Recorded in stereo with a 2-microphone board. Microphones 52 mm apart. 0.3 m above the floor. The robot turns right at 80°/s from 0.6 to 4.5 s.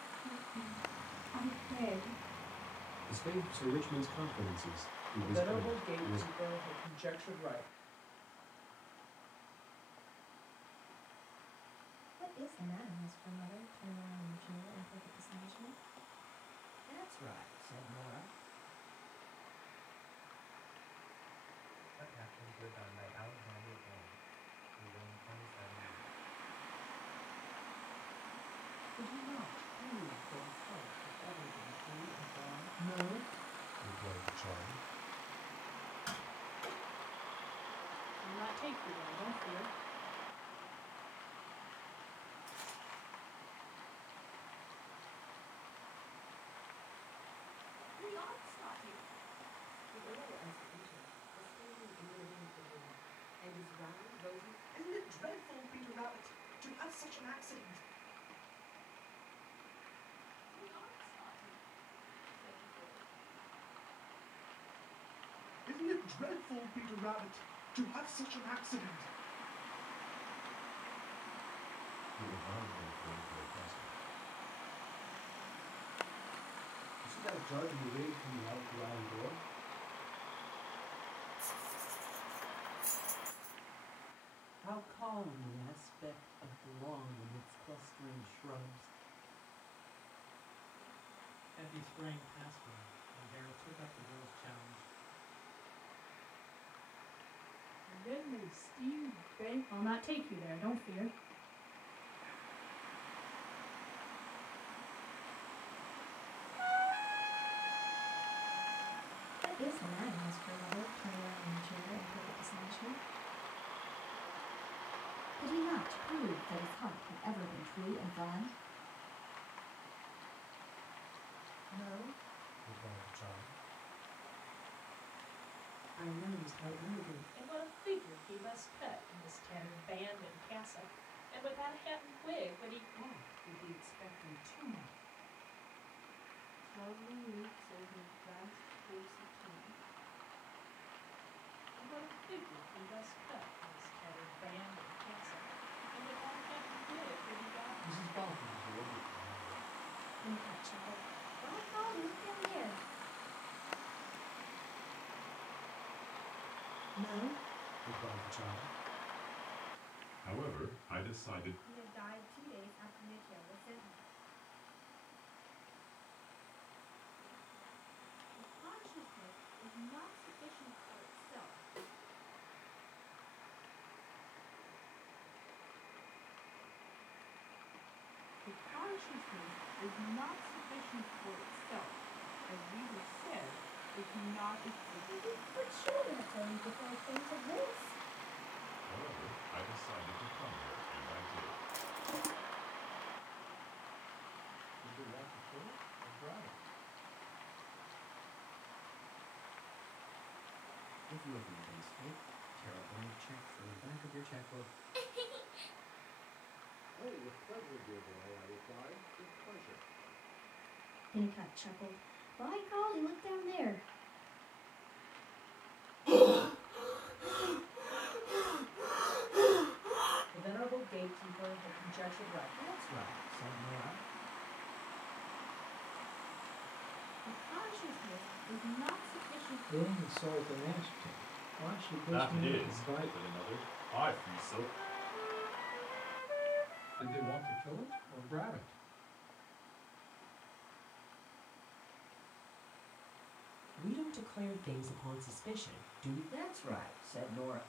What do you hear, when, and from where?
0.2 s a woman speaking: 20° right (ahead or behind), 2 m
3.1 s a man speaking: 95° left, 1.2 m; by 6.2 s 150° right, 1.2 m
5.2 s a woman speaking: 10° right (ahead or behind), 0.9 m
12.2 s a woman speaking: 40° left (ahead or behind), 1.5 m
16.9 s a woman speaking: 30° left (ahead or behind), 1.4 m
22.0 s a man speaking: 15° left (ahead or behind), 2 m
29.0 s a woman speaking: 20° left (ahead or behind), 1.3 m
32.8 s a man speaking: centre (ahead or behind), 1.5 m
36.1 s tapping: 10° left (ahead or behind), 1.9 m
38.2 s a woman speaking: centre (ahead or behind), 1.0 m
42.5 s crumpling: 15° right (ahead or behind), 1.2 m
48.0 s a woman speaking: 20° left (ahead or behind), 2 m
49.9 s a woman speaking: 20° left (ahead or behind), 1.8 m
54.7 s a man speaking: 15° left (ahead or behind), 2 m
60.5 s a woman speaking: 20° left (ahead or behind), 2 m
65.7 s a man speaking: 20° left (ahead or behind), 0.9 m
72.2 s a man speaking: 40° left (ahead or behind), 1.8 m
77.0 s a man speaking: 40° left (ahead or behind), 1.8 m
81.4 s keys jangling: 10° left (ahead or behind), 1.1 m
84.6 s a woman speaking: 10° left (ahead or behind), 1.6 m
91.6 s a man speaking: 30° left (ahead or behind), 1.3 m
97.9 s a woman speaking: 10° right (ahead or behind), 1.0 m
99.7 s a woman speaking: 35° left (ahead or behind), 1.4 m
106.6 s a trumpet: 70° right (ahead or behind), 0.6 m
109.4 s a woman speaking: 15° left (ahead or behind), 2.0 m
115.4 s a woman speaking: 25° left (ahead or behind), 1.4 m
121.7 s a man speaking: 40° left (ahead or behind), 1.8 m
126.0 s a woman speaking: 40° right (ahead or behind), 1.5 m
127.3 s a woman speaking: 10° left (ahead or behind), 1.9 m
132.9 s a woman speaking: 20° left (ahead or behind), 2 m
136.6 s a woman speaking: 15° left (ahead or behind), 2 m
141.8 s a woman speaking: 20° left (ahead or behind), 1.7 m
147.8 s a man speaking: 25° right (ahead or behind), 1.0 m
150.2 s a woman speaking: 10° left (ahead or behind), 0.9 m
156.9 s a man speaking: centre (ahead or behind), 0.9 m
160.2 s a man speaking: 45° left (ahead or behind), 1.6 m
161.7 s a woman speaking: 25° left (ahead or behind), 1.0 m
168.4 s a woman speaking: 15° left (ahead or behind), 1.6 m
171.8 s a snare drum: 25° right (ahead or behind), 0.6 m
178.4 s a woman speaking: 20° left (ahead or behind), 1.1 m
185.1 s a woman speaking: 20° right (ahead or behind), 1.1 m
188.9 s a man speaking: 5° left (ahead or behind), 2 m
191.7 s crushing: 60° right (ahead or behind), 0.5 m
194.8 s a man speaking: 25° right (ahead or behind), 1.2 m
201.1 s a man speaking: 10° right (ahead or behind), 0.9 m
204.9 s a giggle: 15° right (ahead or behind), 1.0 m
206.9 s a man speaking: 10° left (ahead or behind), 1.0 m
211.1 s a woman speaking: 25° left (ahead or behind), 1.0 m
216.1 s breathing: 10° right (ahead or behind), 1.6 m
220.3 s a woman speaking: 10° left (ahead or behind), 1.3 m
222.6 s a woman speaking: 30° left (ahead or behind), 1.4 m
227.2 s a woman speaking: 25° right (ahead or behind), 1.0 m
229.7 s a man speaking: 20° right (ahead or behind), 1.3 m
232.1 s a man speaking: centre (ahead or behind), 1.4 m
234.7 s a flute: 70° left (ahead or behind), 0.7 m
237.0 s a man speaking: 10° right (ahead or behind), 1.2 m
243.8 s a woman speaking: 10° right (ahead or behind), 1.3 m
246.3 s a woman speaking: 25° left (ahead or behind), 1.0 m